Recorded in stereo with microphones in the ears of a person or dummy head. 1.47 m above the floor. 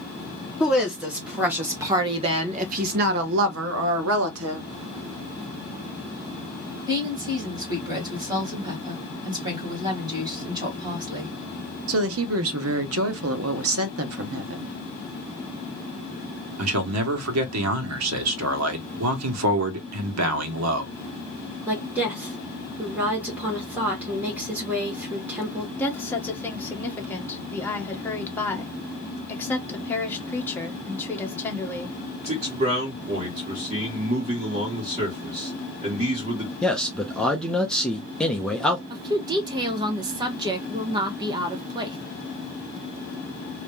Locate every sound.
0.6 s a woman speaking: 10° left (ahead or behind), 1.7 m; by 4.7 s 80° right, 1.4 m
6.9 s a woman speaking: 15° right (ahead or behind), 2.5 m
11.9 s a woman speaking: 70° right (ahead or behind), 0.8 m
16.6 s a man speaking: 85° right, 1.3 m
21.7 s a woman speaking: 5° right (ahead or behind), 1.9 m
25.8 s a woman speaking: 20° left (ahead or behind), 1.3 m
32.2 s a man speaking: 30° right (ahead or behind), 2.5 m
36.6 s a man speaking: 10° left (ahead or behind), 0.7 m
38.9 s a woman speaking: 15° right (ahead or behind), 1.1 m